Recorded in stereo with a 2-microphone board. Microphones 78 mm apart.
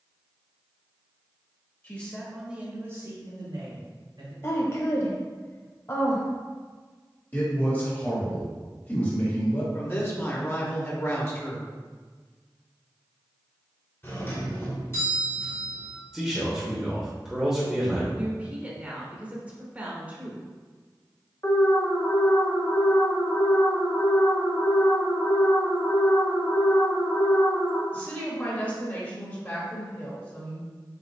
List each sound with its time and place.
1.8 s a man speaking: 25° left (ahead or behind), 1.5 m; by 4.3 s 70° right (ahead or behind), 3 m
4.4 s a woman speaking: 40° left (ahead or behind), 1.1 m
7.3 s a man speaking: 25° left (ahead or behind), 1.9 m
9.7 s a man speaking: 30° left (ahead or behind), 1.0 m
14.0 s a doorbell: 30° left (ahead or behind), 1.9 m
16.1 s a man speaking: 10° right (ahead or behind), 1.0 m
18.1 s a woman speaking: 20° right (ahead or behind), 1.1 m
21.4 s an alarm: 40° left (ahead or behind), 0.7 m
27.9 s a woman speaking: 25° left (ahead or behind), 1.8 m